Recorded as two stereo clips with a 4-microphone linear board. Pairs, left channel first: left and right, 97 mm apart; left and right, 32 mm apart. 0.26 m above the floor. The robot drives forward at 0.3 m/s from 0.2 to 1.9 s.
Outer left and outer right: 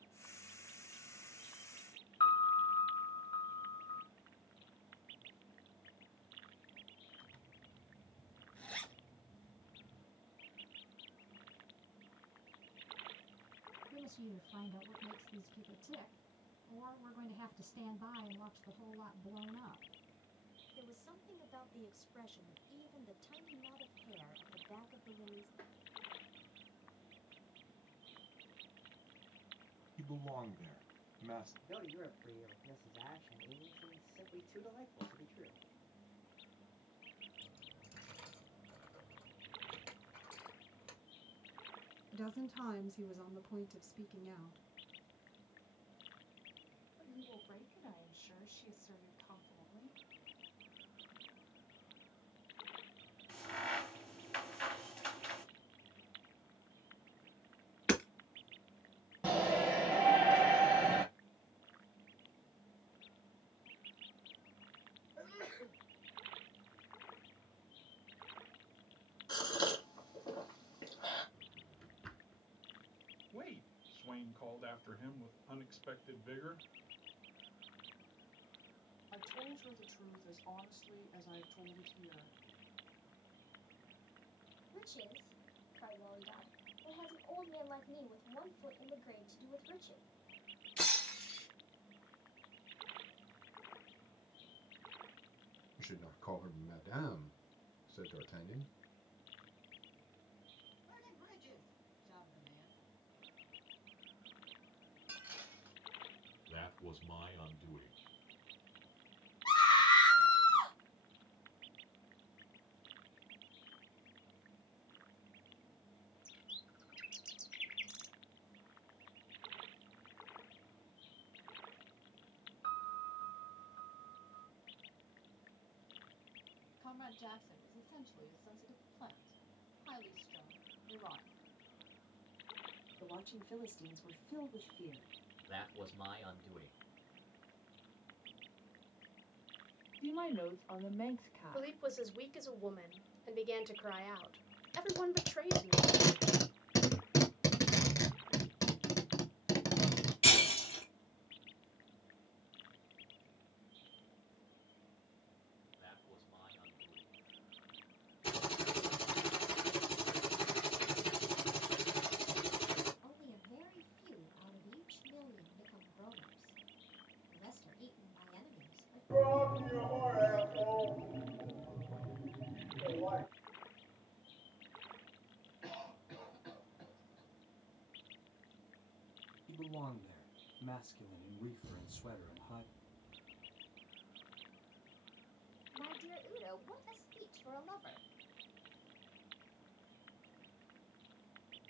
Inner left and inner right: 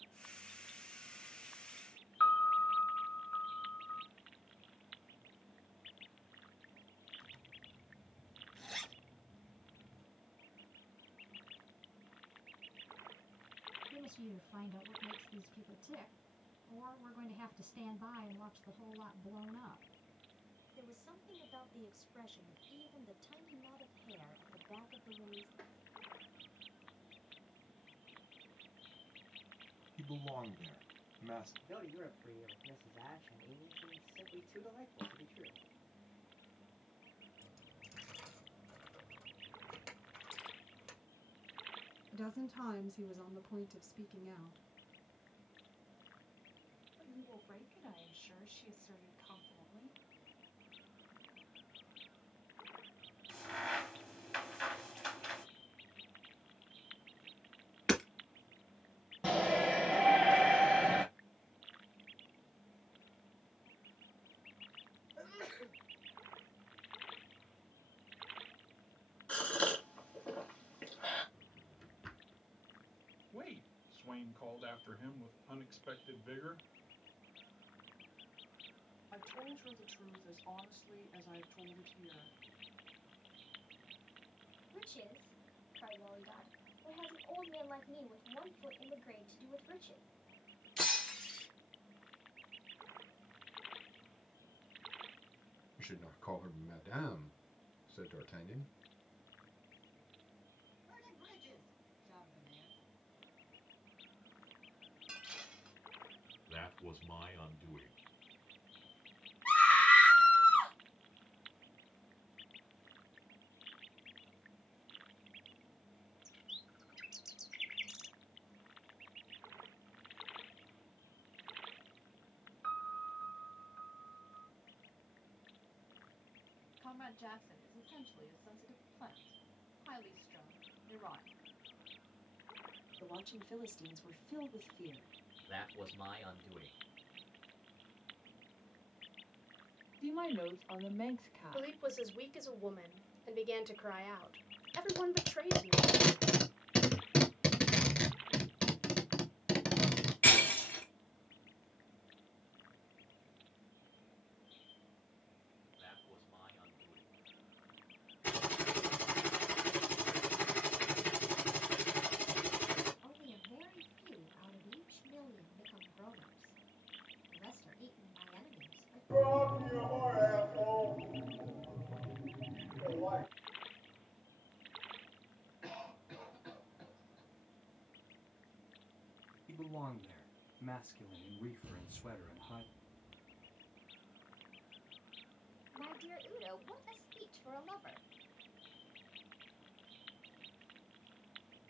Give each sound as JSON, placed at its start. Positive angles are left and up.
{"t": 2.2, "sound": "a piano", "side_deg": 55, "distance_m": 1.2}
{"t": 7.2, "sound": "a zipper", "side_deg": 10, "distance_m": 0.7}
{"t": 13.9, "sound": "a woman speaking", "side_deg": -25, "distance_m": 2.5}
{"t": 20.8, "sound": "a woman speaking", "side_deg": 0, "distance_m": 1.0}
{"t": 25.6, "sound": "tapping", "side_deg": 15, "distance_m": 1.3}
{"t": 30.0, "sound": "a man speaking", "side_deg": -10, "distance_m": 2.0}
{"t": 31.6, "sound": "a man speaking", "side_deg": 0, "distance_m": 1.2}
{"t": 35.0, "sound": "a snare drum", "side_deg": 70, "distance_m": 0.8}
{"t": 37.4, "sound": "a dropped coin", "side_deg": -10, "distance_m": 2.5}
{"t": 42.1, "sound": "a woman speaking", "side_deg": -5, "distance_m": 1.0}
{"t": 47.0, "sound": "a woman speaking", "side_deg": 25, "distance_m": 2.0}
{"t": 53.3, "sound": "a crack", "side_deg": 10, "distance_m": 3.0}
{"t": 57.9, "sound": "hammering", "side_deg": 15, "distance_m": 1.5}
{"t": 59.2, "sound": "a shout", "side_deg": -10, "distance_m": 2.0}
{"t": 65.2, "sound": "a sneeze", "side_deg": 15, "distance_m": 1.4}
{"t": 69.3, "sound": "a gasp", "side_deg": 40, "distance_m": 1.9}
{"t": 71.3, "sound": "a drawer", "side_deg": 5, "distance_m": 0.7}
{"t": 73.3, "sound": "a man speaking", "side_deg": 5, "distance_m": 1.8}
{"t": 79.1, "sound": "a woman speaking", "side_deg": 45, "distance_m": 1.8}
{"t": 84.7, "sound": "a woman speaking", "side_deg": 40, "distance_m": 1.8}
{"t": 90.8, "sound": "breaking glass", "side_deg": 10, "distance_m": 2.5}
{"t": 95.8, "sound": "a man speaking", "side_deg": 40, "distance_m": 1.3}
{"t": 100.9, "sound": "a man speaking", "side_deg": 0, "distance_m": 3.0}
{"t": 105.1, "sound": "dishes clattering", "side_deg": -20, "distance_m": 1.1}
{"t": 106.5, "sound": "a man speaking", "side_deg": 70, "distance_m": 2.5}
{"t": 109.5, "sound": "a scream", "side_deg": 45, "distance_m": 2.5}
{"t": 116.2, "sound": "a bird", "side_deg": -10, "distance_m": 0.6}
{"t": 122.6, "sound": "a piano", "side_deg": 45, "distance_m": 0.9}
{"t": 126.8, "sound": "a woman speaking", "side_deg": 50, "distance_m": 1.9}
{"t": 133.0, "sound": "a woman speaking", "side_deg": 20, "distance_m": 1.4}
{"t": 135.5, "sound": "a man speaking", "side_deg": -10, "distance_m": 2.5}
{"t": 140.0, "sound": "a woman speaking", "side_deg": 20, "distance_m": 0.9}
{"t": 141.5, "sound": "a woman speaking", "side_deg": 0, "distance_m": 1.0}
{"t": 144.7, "sound": "tape being pulled", "side_deg": 35, "distance_m": 0.8}
{"t": 150.2, "sound": "breaking glass", "side_deg": 85, "distance_m": 1.0}
{"t": 155.8, "sound": "a man speaking", "side_deg": 40, "distance_m": 1.9}
{"t": 158.2, "sound": "typing on a keyboard", "side_deg": 70, "distance_m": 2.5}
{"t": 163.0, "sound": "a woman speaking", "side_deg": 65, "distance_m": 2.5}
{"t": 169.1, "sound": "a shout", "side_deg": 0, "distance_m": 1.1}
{"t": 175.6, "sound": "a cough", "side_deg": -5, "distance_m": 1.6}
{"t": 179.5, "sound": "a man speaking", "side_deg": 60, "distance_m": 1.8}
{"t": 181.6, "sound": "an explosion", "side_deg": -45, "distance_m": 1.2}
{"t": 185.7, "sound": "a woman speaking", "side_deg": 25, "distance_m": 1.0}